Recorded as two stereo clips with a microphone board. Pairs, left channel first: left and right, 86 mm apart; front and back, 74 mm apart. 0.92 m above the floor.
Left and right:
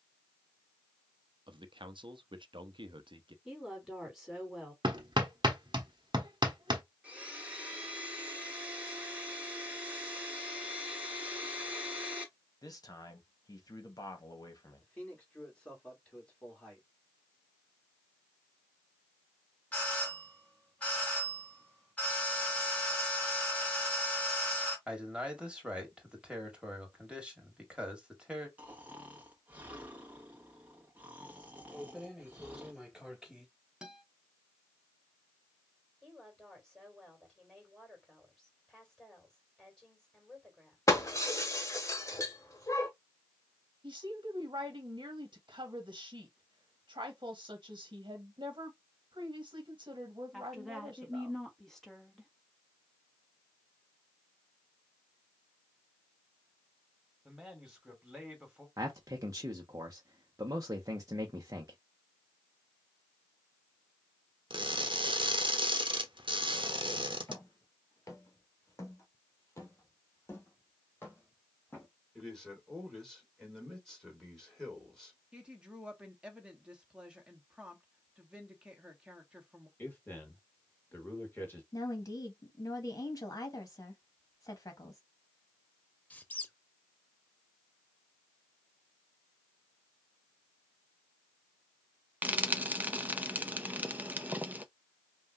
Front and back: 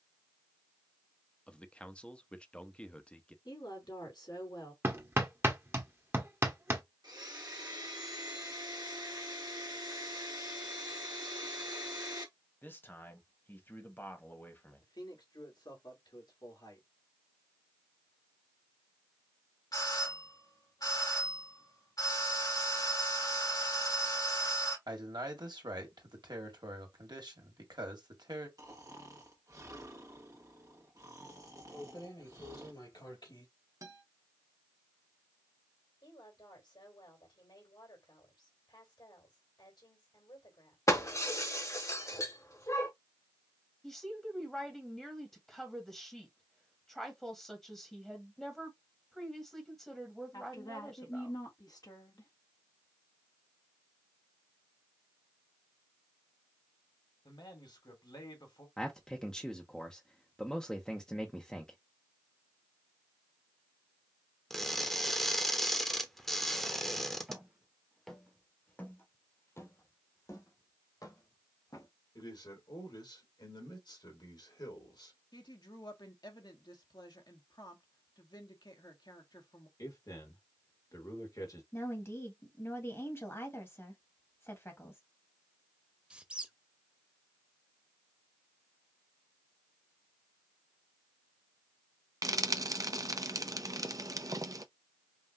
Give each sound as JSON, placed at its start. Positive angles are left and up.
{"t": 1.5, "sound": "a man speaking", "azimuth_deg": -75, "distance_m": 0.7}
{"t": 3.5, "sound": "a woman speaking", "azimuth_deg": -5, "distance_m": 3.0}
{"t": 4.8, "sound": "hammering", "azimuth_deg": -125, "distance_m": 1.2}
{"t": 7.0, "sound": "a blender", "azimuth_deg": -165, "distance_m": 1.6}
{"t": 12.6, "sound": "a man speaking", "azimuth_deg": 55, "distance_m": 1.3}
{"t": 14.8, "sound": "a man speaking", "azimuth_deg": 10, "distance_m": 2.5}
{"t": 19.7, "sound": "a doorbell", "azimuth_deg": 15, "distance_m": 2.5}
{"t": 24.9, "sound": "a man speaking", "azimuth_deg": -170, "distance_m": 1.8}
{"t": 28.6, "sound": "snoring", "azimuth_deg": -160, "distance_m": 1.4}
{"t": 31.7, "sound": "keys jangling", "azimuth_deg": -5, "distance_m": 3.5}
{"t": 33.8, "sound": "a guitar", "azimuth_deg": -170, "distance_m": 1.1}
{"t": 36.0, "sound": "a woman speaking", "azimuth_deg": 5, "distance_m": 3.0}
{"t": 40.9, "sound": "breaking glass", "azimuth_deg": 40, "distance_m": 1.2}
{"t": 43.8, "sound": "a woman speaking", "azimuth_deg": -90, "distance_m": 1.3}
{"t": 50.3, "sound": "a woman speaking", "azimuth_deg": 5, "distance_m": 1.6}
{"t": 57.2, "sound": "a man speaking", "azimuth_deg": -5, "distance_m": 2.5}
{"t": 58.8, "sound": "a man speaking", "azimuth_deg": -80, "distance_m": 0.9}
{"t": 64.5, "sound": "crushing", "azimuth_deg": -90, "distance_m": 1.0}
{"t": 67.3, "sound": "footsteps", "azimuth_deg": 120, "distance_m": 1.1}
{"t": 72.2, "sound": "a man speaking", "azimuth_deg": 0, "distance_m": 3.0}
{"t": 75.3, "sound": "a woman speaking", "azimuth_deg": -15, "distance_m": 1.3}
{"t": 79.8, "sound": "a man speaking", "azimuth_deg": 25, "distance_m": 1.8}
{"t": 81.7, "sound": "a woman speaking", "azimuth_deg": 45, "distance_m": 1.5}
{"t": 86.1, "sound": "a squeak", "azimuth_deg": 125, "distance_m": 0.6}
{"t": 92.2, "sound": "frying", "azimuth_deg": -160, "distance_m": 0.5}